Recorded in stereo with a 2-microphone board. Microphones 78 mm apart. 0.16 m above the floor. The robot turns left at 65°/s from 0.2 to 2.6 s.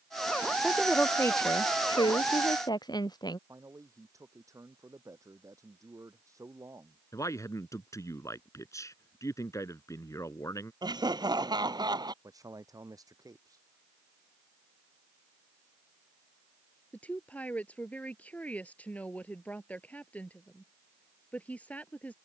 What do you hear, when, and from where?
0.6 s a woman speaking: 170° right; by 3.4 s 65° left
3.5 s a man speaking: 45° right (ahead or behind)
7.1 s a man speaking: 45° left (ahead or behind)
10.8 s laughter: 65° right (ahead or behind)
12.2 s a man speaking: 50° right (ahead or behind)
16.9 s a woman speaking: 20° left (ahead or behind)